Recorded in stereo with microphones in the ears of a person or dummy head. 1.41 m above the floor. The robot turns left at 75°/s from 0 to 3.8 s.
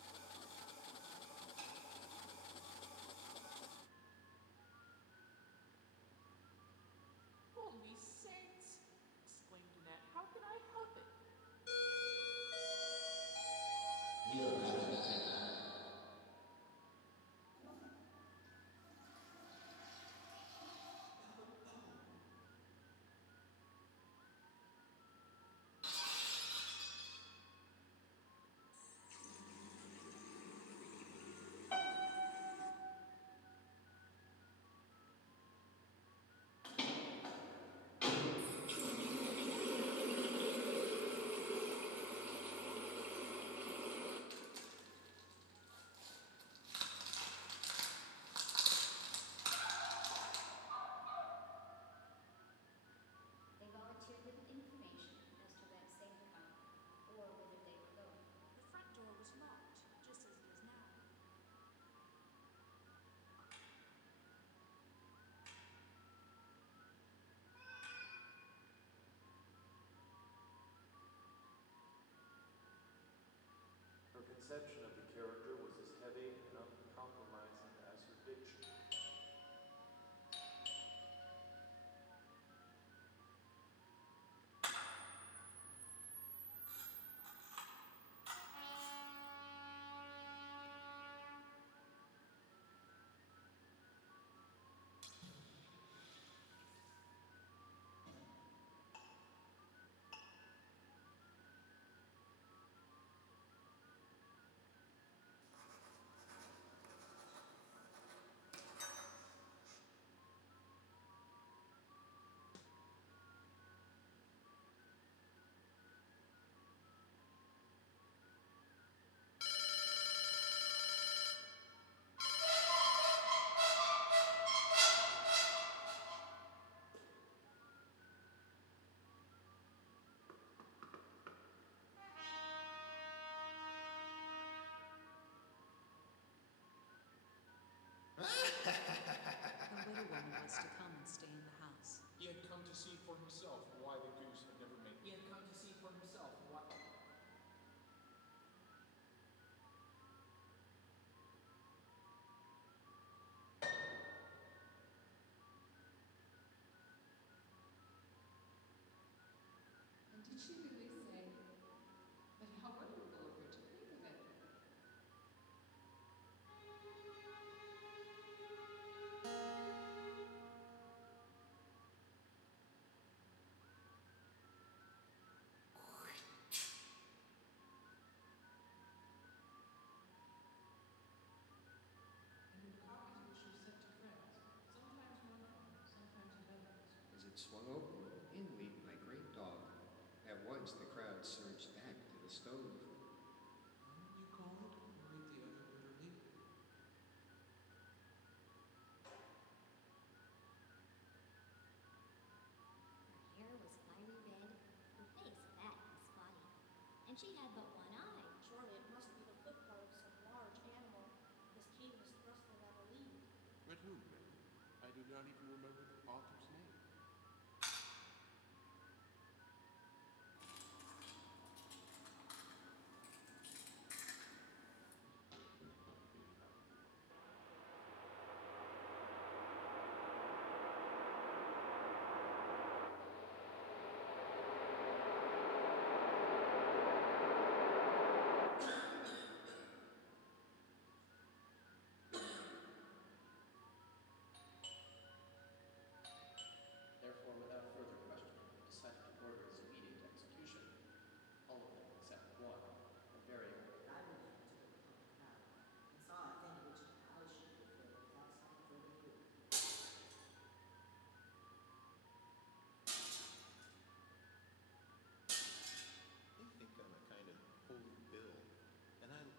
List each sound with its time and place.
1.6 s tapping: 45° right (ahead or behind), 2 m; by 1.7 s 35° right (ahead or behind), 2 m
7.5 s a woman speaking: 25° right (ahead or behind), 0.6 m
11.7 s a doorbell: 55° left (ahead or behind), 3.5 m
17.6 s a toilet flushing: 20° right (ahead or behind), 3 m
21.2 s a cough: 75° right (ahead or behind), 3 m
25.8 s breaking glass: 5° right (ahead or behind), 1.9 m
28.7 s a running tap: 50° left (ahead or behind), 0.7 m
31.7 s a piano: 15° left (ahead or behind), 1.3 m
36.6 s a door slam: 10° left (ahead or behind), 3 m
38.4 s a running tap: 5° right (ahead or behind), 0.6 m
44.3 s tearing paper: 20° right (ahead or behind), 1.4 m
49.5 s a bird: 40° right (ahead or behind), 4 m
53.6 s a woman speaking: 15° left (ahead or behind), 2.5 m
58.6 s a woman speaking: 65° right (ahead or behind), 0.9 m
63.4 s a crack: 45° right (ahead or behind), 2 m
67.5 s a cat meowing: 5° right (ahead or behind), 0.9 m
74.1 s a man speaking: 20° right (ahead or behind), 2.0 m
78.6 s a doorbell: 50° left (ahead or behind), 3.5 m
84.6 s a camera shutter: 35° right (ahead or behind), 1.4 m
88.3 s a trumpet: 25° right (ahead or behind), 1.5 m
95.0 s a splash: 45° right (ahead or behind), 3.5 m
98.9 s a clink: 35° left (ahead or behind), 2 m
105.4 s writing: 55° right (ahead or behind), 0.7 m
108.8 s a chime: 35° left (ahead or behind), 2 m
112.5 s a snare drum: 60° left (ahead or behind), 0.6 m
119.4 s a ringtone: 50° left (ahead or behind), 1.0 m
122.2 s a squeak: 50° right (ahead or behind), 1.7 m
126.9 s footsteps: 60° right (ahead or behind), 3.5 m
130.3 s knocking: 70° right (ahead or behind), 0.9 m
132.0 s a trumpet: 50° right (ahead or behind), 1.8 m
138.2 s laughter: 75° left (ahead or behind), 1.1 m
139.7 s a woman speaking: 75° left (ahead or behind), 0.7 m
142.2 s a man speaking: 30° left (ahead or behind), 1.4 m
145.0 s a man speaking: 10° right (ahead or behind), 1.2 m
146.7 s a piano: 40° left (ahead or behind), 3.5 m
153.6 s a piano: 45° left (ahead or behind), 1.7 m
160.1 s a woman speaking: 40° right (ahead or behind), 3 m
166.5 s a violin: 90° left, 2 m
169.2 s a guitar: 55° right (ahead or behind), 0.7 m
175.8 s throat clearing: 10° right (ahead or behind), 1.0 m
182.5 s a woman speaking: 70° left (ahead or behind), 3 m
187.1 s a man speaking: centre (ahead or behind), 1.4 m
193.8 s a woman speaking: 75° right (ahead or behind), 1.1 m
199.0 s a gunshot: 20° left (ahead or behind), 1.5 m
203.1 s a woman speaking: 60° left (ahead or behind), 1.0 m
208.4 s a woman speaking: 25° right (ahead or behind), 1.3 m
213.7 s a man speaking: 40° right (ahead or behind), 0.6 m
217.6 s a camera shutter: 15° right (ahead or behind), 1.2 m
220.3 s cutlery clinking: 45° left (ahead or behind), 1.2 m
225.0 s running footsteps: 15° right (ahead or behind), 2.5 m; by 227.0 s 45° right (ahead or behind), 3.5 m
227.1 s a whoosh: 40° right (ahead or behind), 0.8 m
233.0 s a whoosh: 55° left (ahead or behind), 1.6 m
238.6 s a cough: 50° right (ahead or behind), 3.5 m
244.3 s a doorbell: 15° right (ahead or behind), 1.8 m
247.0 s a man speaking: 50° left (ahead or behind), 2.5 m
253.8 s a man speaking: 60° right (ahead or behind), 1.8 m
259.5 s breaking glass: 70° right (ahead or behind), 2.5 m
266.4 s a man speaking: 25° left (ahead or behind), 0.5 m